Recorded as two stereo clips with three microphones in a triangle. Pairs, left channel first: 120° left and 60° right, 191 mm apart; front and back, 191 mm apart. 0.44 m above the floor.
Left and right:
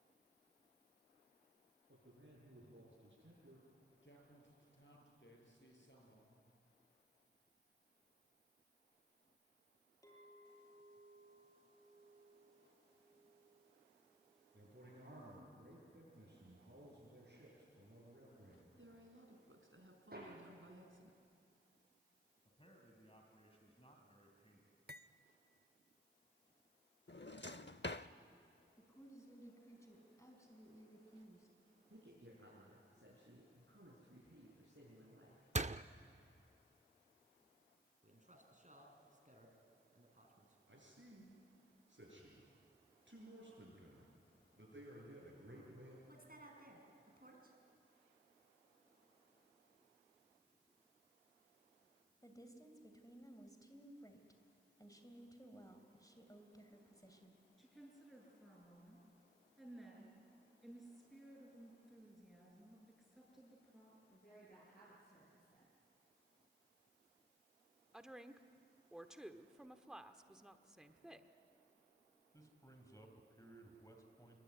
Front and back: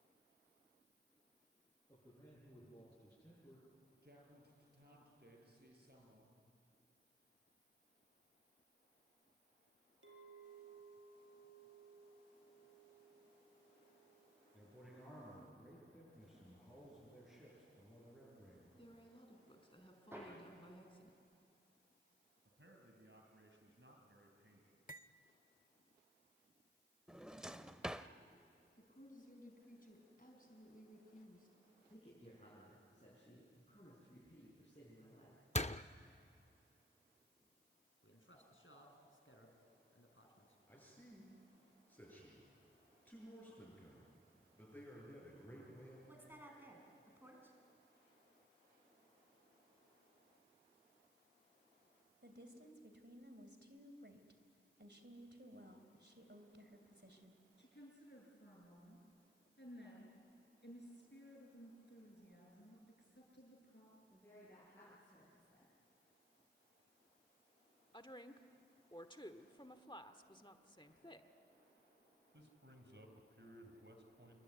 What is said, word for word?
But the man who had lost his temper tapped into town today to see someone. They're putting armor, great thickness in the hulls of their ships below the Red Ring. There are a lot of books that have fallen down by accident. Apparently the operation is not very painful. The corners of your creature absolutely refused. We get your honor, exception. The current three P for saving my life. We entrust the shard, the scarab, and the parchment. I see, said she. Two horsemen come, but they are yet a great way. What's that out there? A porch? The distance between them was too great, and she knew too well she owed to her position. She considered for a moment, and then, in a spirit of enthusiasm, accepted the prompt. A very bad habit, sir, he said. A drink, or two, from a flask was not the same thing. This brings up a period of West Point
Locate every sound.
1.9 s a man speaking: 75° right, 7.5 m
4.0 s a man speaking: 145° left, 7.5 m
10.0 s a clink: 165° right, 6 m
14.5 s a man speaking: 90° right, 8.5 m
18.8 s a woman speaking: 65° right, 4 m
20.1 s hammering: 100° right, 6.5 m
22.4 s a man speaking: straight behind, 3 m
24.9 s cutlery clinking: 40° right, 0.6 m
27.1 s a drawer: 95° left, 0.7 m
28.8 s a woman speaking: 45° left, 4.5 m
31.9 s a man speaking: 55° right, 5.5 m
35.5 s a door slam: 35° right, 0.6 m
38.0 s a man speaking: 10° right, 4.5 m
40.7 s a man speaking: 80° right, 9 m
46.1 s a woman speaking: 100° right, 5 m
52.2 s a woman speaking: 170° right, 3 m
57.6 s a woman speaking: 30° left, 7.5 m
64.1 s a woman speaking: 80° left, 8.5 m
67.9 s a woman speaking: 25° left, 1.3 m
72.3 s a man speaking: 170° right, 3 m